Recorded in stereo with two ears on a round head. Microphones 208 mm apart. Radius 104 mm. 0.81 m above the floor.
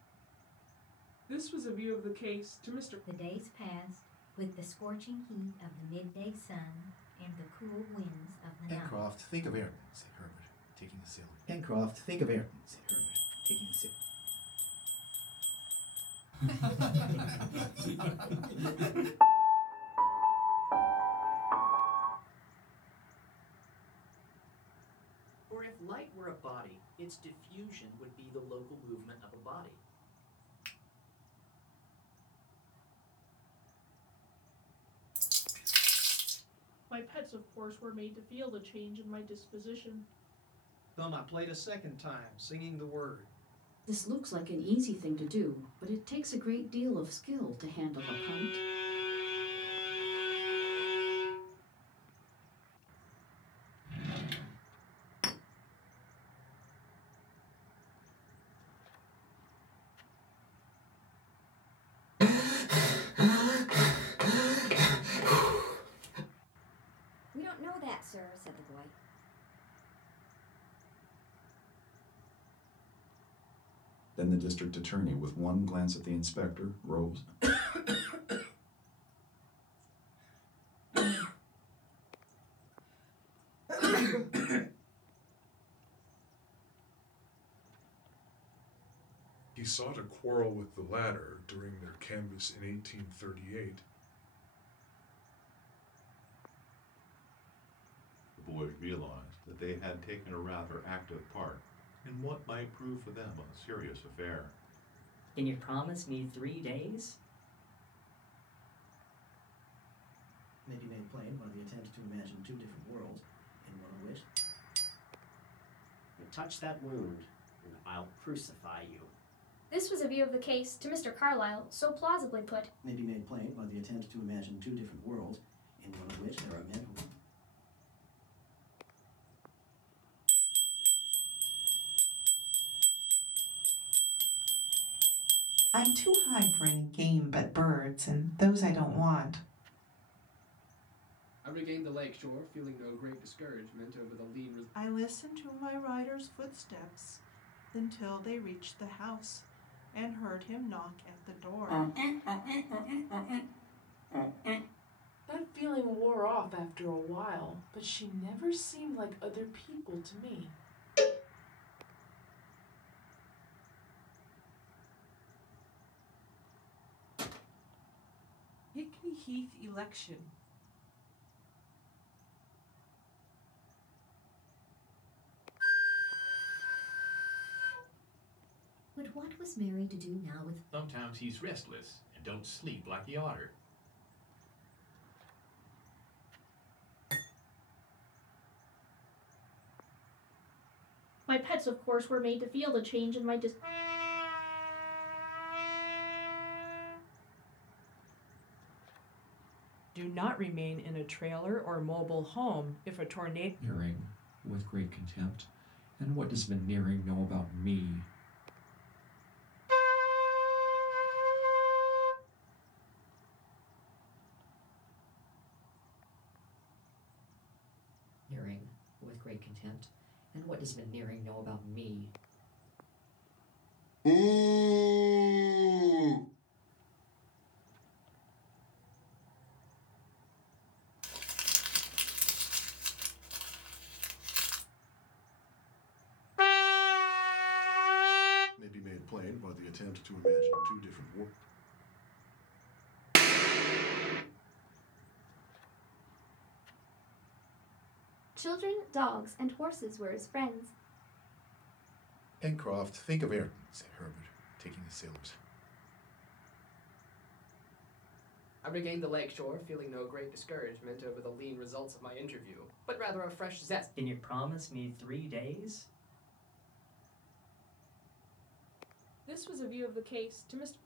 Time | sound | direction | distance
1.3 | a woman speaking | 40° right (ahead or behind) | 1.4 m
3.1 | a woman speaking | 30° left (ahead or behind) | 1.0 m
8.7 | a man speaking | 20° left (ahead or behind) | 0.9 m
11.5 | a man speaking | 35° right (ahead or behind) | 0.6 m
12.9 | a bell | 25° left (ahead or behind) | 1.5 m
16.3 | laughter | 65° right (ahead or behind) | 1.1 m
19.2 | a piano | 10° right (ahead or behind) | 0.5 m
25.5 | a man speaking | 25° left (ahead or behind) | 1.0 m
30.6 | a finger snap | 5° left (ahead or behind) | 0.7 m
35.1 | a splash | 45° right (ahead or behind) | 1.2 m
36.9 | a woman speaking | 25° right (ahead or behind) | 0.9 m
41.0 | a man speaking | 45° right (ahead or behind) | 1.3 m
43.9 | a woman speaking | 40° right (ahead or behind) | 1.0 m
48.0 | a violin | 15° left (ahead or behind) | 1.6 m
53.9 | a drawer | 40° right (ahead or behind) | 1.4 m
55.2 | a clink | 25° left (ahead or behind) | 1.0 m
62.2 | breathing | 40° right (ahead or behind) | 1.1 m
67.3 | a woman speaking | 20° right (ahead or behind) | 1.0 m
74.2 | a man speaking | 20° left (ahead or behind) | 1.0 m
77.4 | a cough | 25° right (ahead or behind) | 1.8 m
83.7 | a sneeze | 15° right (ahead or behind) | 0.9 m
89.6 | a man speaking | 35° left (ahead or behind) | 0.9 m
98.4 | a man speaking | 40° left (ahead or behind) | 1.1 m
105.4 | a man speaking | 20° left (ahead or behind) | 1.3 m
110.7 | a man speaking | 45° right (ahead or behind) | 1.0 m
114.4 | tapping | 60° right (ahead or behind) | 0.9 m
116.2 | a man speaking | 40° left (ahead or behind) | 1.2 m
119.7 | a woman speaking | 35° left (ahead or behind) | 1.2 m
122.8 | a man speaking | 10° right (ahead or behind) | 1.5 m
125.9 | a zipper | 10° left (ahead or behind) | 1.3 m
130.3 | a bell | 50° right (ahead or behind) | 0.7 m
135.7 | a woman speaking | 20° right (ahead or behind) | 1.8 m
141.4 | a man speaking | 40° right (ahead or behind) | 0.9 m
144.8 | a woman speaking | 60° left (ahead or behind) | 0.7 m
151.7 | a squeak | 15° left (ahead or behind) | 1.2 m
155.3 | a woman speaking | 20° left (ahead or behind) | 1.4 m
161.0 | a cowbell | 30° left (ahead or behind) | 1.6 m
167.2 | a gunshot | 20° right (ahead or behind) | 0.9 m
168.7 | a woman speaking | 10° right (ahead or behind) | 1.1 m
175.6 | a flute | 35° left (ahead or behind) | 1.6 m
179.0 | a woman speaking | 25° right (ahead or behind) | 1.9 m
180.7 | a man speaking | 30° right (ahead or behind) | 1.8 m
187.1 | cutlery clinking | 20° right (ahead or behind) | 0.6 m
191.3 | a woman speaking | 25° right (ahead or behind) | 0.8 m
193.6 | a trumpet | 15° right (ahead or behind) | 1.7 m
199.9 | a woman speaking | centre (ahead or behind) | 0.5 m
203.6 | a man speaking | 25° right (ahead or behind) | 1.9 m
209.7 | a trumpet | 35° right (ahead or behind) | 1.5 m
218.3 | a man speaking | 30° right (ahead or behind) | 1.2 m
224.1 | a shout | 55° left (ahead or behind) | 0.6 m
231.0 | crumpling | 5° right (ahead or behind) | 0.6 m
236.4 | a trumpet | 40° left (ahead or behind) | 0.7 m
238.6 | a man speaking | 45° left (ahead or behind) | 0.7 m
240.2 | an alarm | 25° left (ahead or behind) | 1.2 m
243.2 | an explosion | 40° right (ahead or behind) | 0.5 m
248.4 | a woman speaking | 10° right (ahead or behind) | 0.9 m
252.4 | a man speaking | centre (ahead or behind) | 0.7 m
258.6 | a man speaking | 10° left (ahead or behind) | 0.9 m
264.0 | a man speaking | 5° right (ahead or behind) | 1.4 m
269.3 | a woman speaking | 20° right (ahead or behind) | 0.6 m